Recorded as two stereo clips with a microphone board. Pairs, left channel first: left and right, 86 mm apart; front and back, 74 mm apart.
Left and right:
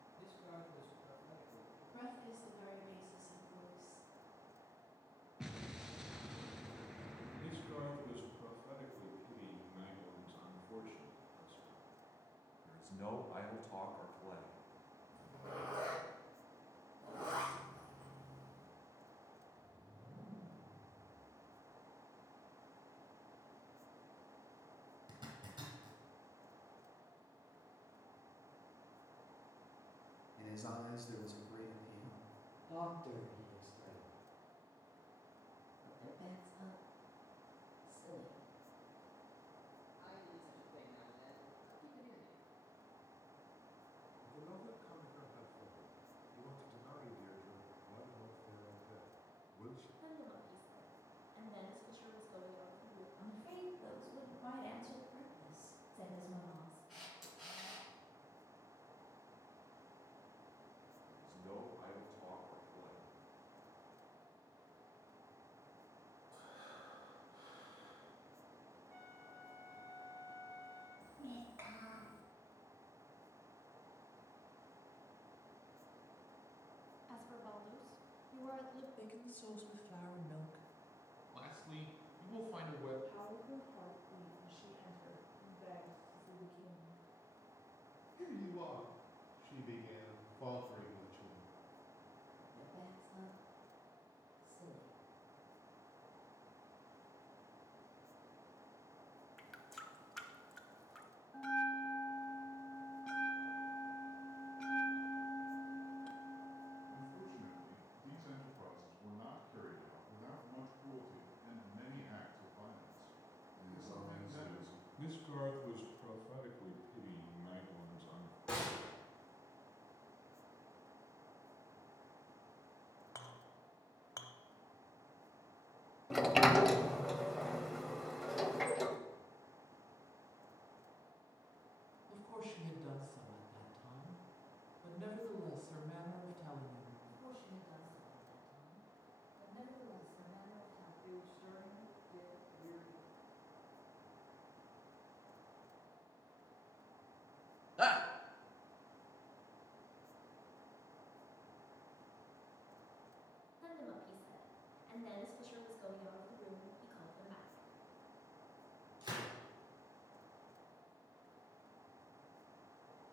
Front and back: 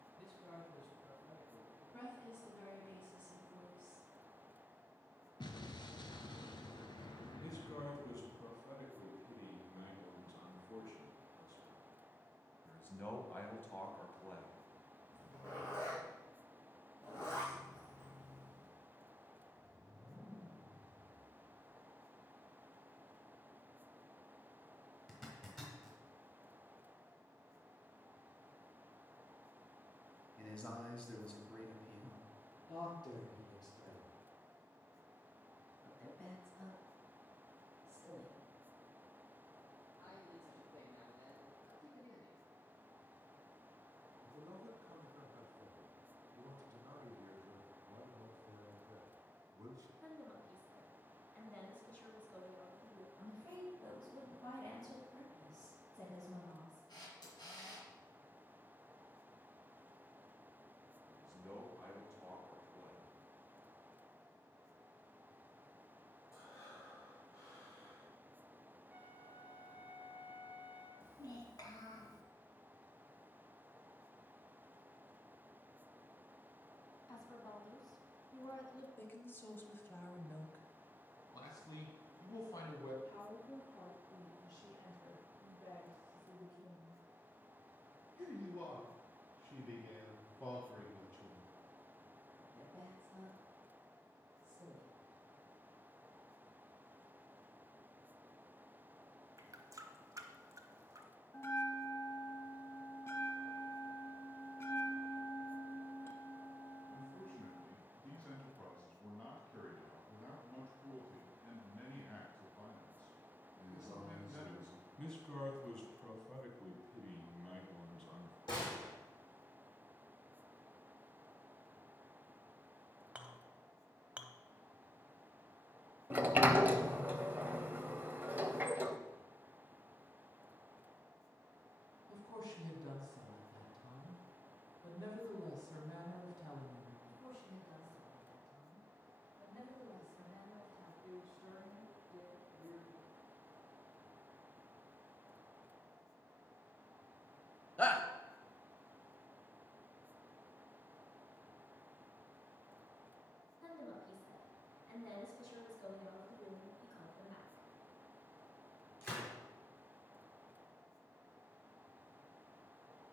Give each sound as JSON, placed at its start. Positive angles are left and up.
{"t": 0.2, "sound": "a man speaking", "azimuth_deg": 80, "distance_m": 2.0}
{"t": 1.9, "sound": "a woman speaking", "azimuth_deg": 60, "distance_m": 2.5}
{"t": 5.4, "sound": "an explosion", "azimuth_deg": -5, "distance_m": 0.8}
{"t": 7.4, "sound": "a man speaking", "azimuth_deg": -25, "distance_m": 2.5}
{"t": 12.7, "sound": "a man speaking", "azimuth_deg": 50, "distance_m": 1.5}
{"t": 15.1, "sound": "a zipper", "azimuth_deg": -45, "distance_m": 3.0}
{"t": 19.4, "sound": "a whoosh", "azimuth_deg": -55, "distance_m": 1.4}
{"t": 25.1, "sound": "a zipper", "azimuth_deg": -85, "distance_m": 2.5}
{"t": 30.4, "sound": "a man speaking", "azimuth_deg": 70, "distance_m": 1.9}
{"t": 32.7, "sound": "a man speaking", "azimuth_deg": 15, "distance_m": 4.0}
{"t": 35.8, "sound": "a woman speaking", "azimuth_deg": -65, "distance_m": 4.5}
{"t": 40.0, "sound": "a man speaking", "azimuth_deg": 45, "distance_m": 2.5}
{"t": 44.2, "sound": "a man speaking", "azimuth_deg": 140, "distance_m": 1.7}
{"t": 50.0, "sound": "a woman speaking", "azimuth_deg": -70, "distance_m": 2.5}
{"t": 53.2, "sound": "a woman speaking", "azimuth_deg": 30, "distance_m": 3.0}
{"t": 56.9, "sound": "a camera shutter", "azimuth_deg": -5, "distance_m": 3.5}
{"t": 61.1, "sound": "a man speaking", "azimuth_deg": -45, "distance_m": 4.5}
{"t": 66.3, "sound": "breathing", "azimuth_deg": -50, "distance_m": 3.5}
{"t": 68.9, "sound": "a flute", "azimuth_deg": 140, "distance_m": 1.5}
{"t": 71.0, "sound": "a child speaking", "azimuth_deg": -30, "distance_m": 2.0}
{"t": 77.1, "sound": "a woman speaking", "azimuth_deg": 0, "distance_m": 2.0}
{"t": 79.0, "sound": "a woman speaking", "azimuth_deg": 35, "distance_m": 1.1}
{"t": 81.3, "sound": "a man speaking", "azimuth_deg": -10, "distance_m": 2.5}
{"t": 83.0, "sound": "a woman speaking", "azimuth_deg": -10, "distance_m": 3.5}
{"t": 88.2, "sound": "a man speaking", "azimuth_deg": 50, "distance_m": 1.6}
{"t": 92.4, "sound": "a woman speaking", "azimuth_deg": -60, "distance_m": 2.0}
{"t": 99.4, "sound": "a running tap", "azimuth_deg": 175, "distance_m": 0.9}
{"t": 101.3, "sound": "a bell", "azimuth_deg": 15, "distance_m": 0.7}
{"t": 106.9, "sound": "a man speaking", "azimuth_deg": -65, "distance_m": 1.9}
{"t": 113.6, "sound": "a man speaking", "azimuth_deg": -45, "distance_m": 4.0}
{"t": 115.0, "sound": "a man speaking", "azimuth_deg": 75, "distance_m": 2.5}
{"t": 118.5, "sound": "a gunshot", "azimuth_deg": 10, "distance_m": 4.0}
{"t": 123.2, "sound": "a clink", "azimuth_deg": 115, "distance_m": 0.7}
{"t": 126.1, "sound": "a sliding door", "azimuth_deg": -175, "distance_m": 0.6}
{"t": 132.1, "sound": "a woman speaking", "azimuth_deg": 5, "distance_m": 2.5}
{"t": 137.0, "sound": "a woman speaking", "azimuth_deg": -55, "distance_m": 4.5}
{"t": 141.0, "sound": "a woman speaking", "azimuth_deg": 25, "distance_m": 2.5}
{"t": 147.8, "sound": "a shout", "azimuth_deg": -35, "distance_m": 0.9}
{"t": 153.6, "sound": "a woman speaking", "azimuth_deg": 5, "distance_m": 3.5}
{"t": 159.0, "sound": "a gunshot", "azimuth_deg": -60, "distance_m": 4.0}